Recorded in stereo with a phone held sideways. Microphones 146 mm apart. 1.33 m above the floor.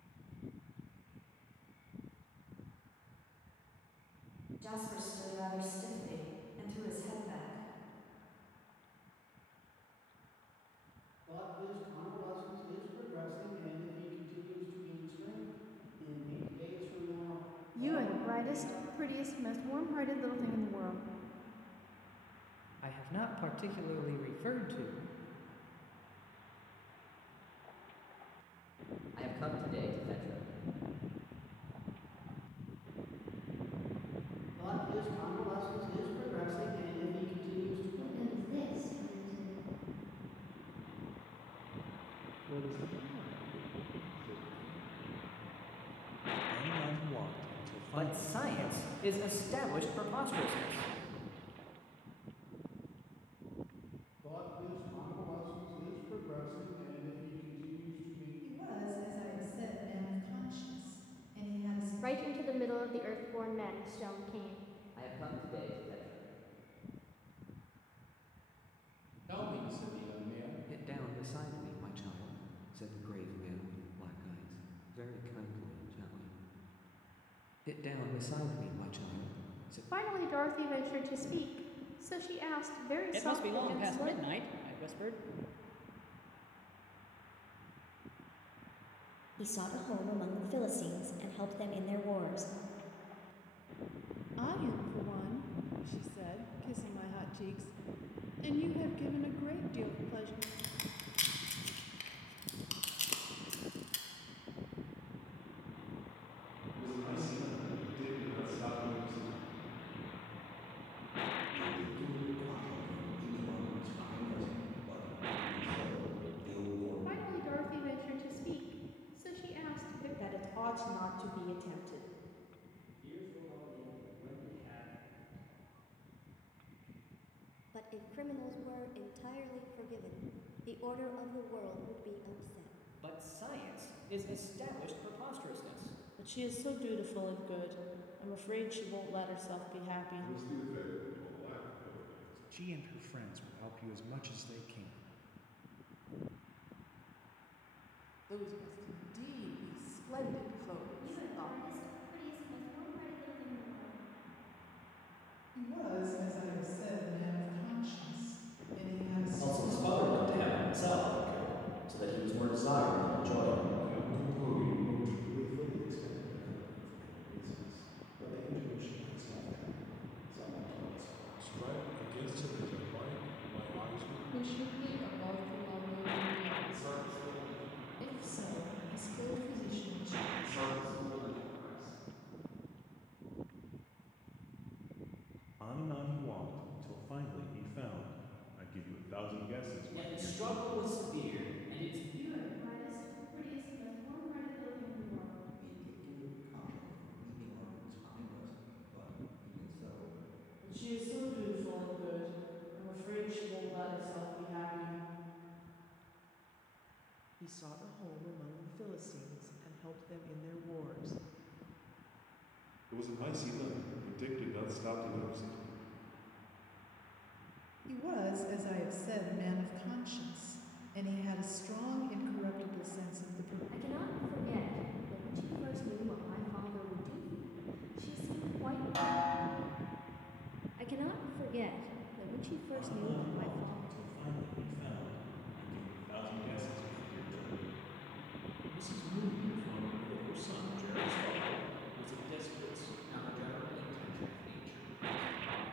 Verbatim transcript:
Jasper stood rather stiffly and threw his head back. But his convalescence is progressing, and if he continues to gain strength, in eight days from now... You are the brightest, prettiest, most warm-hearted little thing in the world. I have not particularly referred to. I have come today to fetch her. But his convalescence is progressing, and if he continues to... What is this? What is it? And what? But science is established preposterousness. But his convalescence is progressing, and if he continues to be... He was, as I have said, a man of conscience, and he had a... Right into the middle of the earthborn men, Stone came. I have come today to fetch her. Tell me, said the young man. Get down beside me, my child, said the grave man with black eyes, very kindly and gently. Get down beside me, my child, said... Finally, Dorothy ventured to speak, so she asked very softly... It must be long past slow. midnight, I whispered. He sought a home among the Philistines and helped them in their wars. I am for one, she said, kissing my hot cheeks, and you have given a great deal of pleasure. Finally, Dorothy ventured to speak, so she asked that it ought not to be attempted. But if criminals were entirely forgiven, the order of the world would be upset. But science is established preposterousness. But she is so dutiful and good. I'm afraid she won't let herself be happy. She and her friends will help you as much as they can. Those must indeed be splendid clothes. You are the brightest, prettiest, most warm-hearted little thing in the world. He was, as I have said, a man of conscience, and he had a... Also, his father wanted to have him himself, so that he was more desired and enjoyed. Strike against him as a right, my eyes will... He should be above the level of the If so, a skilled physician should... On and on he walked, until finally he found. I'd give you a thousand guesses. Yet the struggle was severe, and it's... You are the brightest, prettiest, most warm-hearted little thing in the world. But she is so beautiful and good. I'm afraid she won't let herself be happy. He sought a home among the Philistines and helped them in their wars. It was an icy night, but Dick did not stop to notice it. He was, as I have said, a man of conscience, and he had a strong, incorruptible sense of the purpose. I cannot forget that when she first knew what my father would do, she seemed quite... I cannot forget that when she first knew what my father... Until finally he found, I gave you a thousand guesses at your journey. Missus Moon informed me that her son, Jerry's father, was a desperate, non-general intention nature.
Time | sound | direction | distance
4.6 | a woman speaking | 15° right (ahead or behind) | 4 m
11.3 | a man speaking | 85° right | 3 m
17.8 | a woman speaking | 20° right (ahead or behind) | 0.6 m
22.8 | a man speaking | 60° left (ahead or behind) | 0.7 m
29.2 | a man speaking | 5° right (ahead or behind) | 1.6 m
34.6 | a man speaking | centre (ahead or behind) | 4 m
38.0 | a woman speaking | 85° right | 2 m
42.5 | a man speaking | 50° right (ahead or behind) | 0.6 m
46.5 | a man speaking | 25° left (ahead or behind) | 0.7 m
47.9 | a man speaking | 10° left (ahead or behind) | 0.9 m
54.2 | a man speaking | 25° left (ahead or behind) | 1.3 m
58.4 | a woman speaking | 65° right (ahead or behind) | 2.5 m
62.0 | a woman speaking | centre (ahead or behind) | 0.5 m
65.0 | a man speaking | 15° left (ahead or behind) | 1.2 m
69.3 | a man speaking | 75° right (ahead or behind) | 1.9 m
70.7 | a man speaking | 10° left (ahead or behind) | 1.1 m
77.7 | a man speaking | 70° left (ahead or behind) | 1.0 m
79.9 | a woman speaking | 15° left (ahead or behind) | 0.7 m
83.1 | a man speaking | 65° right (ahead or behind) | 0.5 m
89.4 | a woman speaking | 45° left (ahead or behind) | 0.8 m
94.4 | a woman speaking | 55° left (ahead or behind) | 0.6 m
100.4 | a crack | 55° left (ahead or behind) | 0.7 m
106.8 | a man speaking | 35° right (ahead or behind) | 2.5 m
111.5 | a man speaking | 80° right | 3.5 m
117.0 | a woman speaking | 75° left (ahead or behind) | 0.7 m
120.2 | a woman speaking | 45° left (ahead or behind) | 0.8 m
123.0 | a man speaking | 45° right (ahead or behind) | 4.5 m
127.7 | a woman speaking | 60° left (ahead or behind) | 0.7 m
133.0 | a man speaking | 50° right (ahead or behind) | 1.1 m
136.2 | a woman speaking | 50° left (ahead or behind) | 0.7 m
140.2 | a man speaking | 80° left | 2 m
142.5 | a man speaking | 80° right | 0.5 m
148.3 | a woman speaking | 20° left (ahead or behind) | 1.0 m
151.0 | a woman speaking | 35° right (ahead or behind) | 2.5 m
155.6 | a woman speaking | 65° left (ahead or behind) | 3 m
159.4 | a man speaking | 80° left | 3.5 m
163.8 | a man speaking | 35° right (ahead or behind) | 4 m
165.3 | a man speaking | 20° right (ahead or behind) | 4 m
171.4 | a man speaking | 30° right (ahead or behind) | 1.3 m
174.3 | a woman speaking | 35° left (ahead or behind) | 1.4 m
176.7 | a man speaking | 45° right (ahead or behind) | 2 m
178.0 | a woman speaking | 85° left | 1.9 m
180.4 | a man speaking | 40° right (ahead or behind) | 2 m
185.6 | a man speaking | 10° left (ahead or behind) | 0.8 m
189.9 | a man speaking | 20° right (ahead or behind) | 2.5 m
192.1 | a woman speaking | 50° right (ahead or behind) | 4 m
195.6 | a man speaking | 70° right (ahead or behind) | 2.5 m
200.6 | a woman speaking | 20° right (ahead or behind) | 3 m
207.4 | a woman speaking | 5° left (ahead or behind) | 0.6 m
212.9 | a man speaking | 60° right (ahead or behind) | 1.2 m
217.9 | a woman speaking | 65° right (ahead or behind) | 0.8 m
223.7 | a woman speaking | 20° right (ahead or behind) | 1.7 m
228.9 | a snare drum | 50° right (ahead or behind) | 1.5 m
230.8 | a woman speaking | 65° right (ahead or behind) | 0.7 m
232.7 | a man speaking | 80° left | 2 m
238.7 | a man speaking | 50° right (ahead or behind) | 1.7 m
243.1 | a man speaking | 85° right | 2 m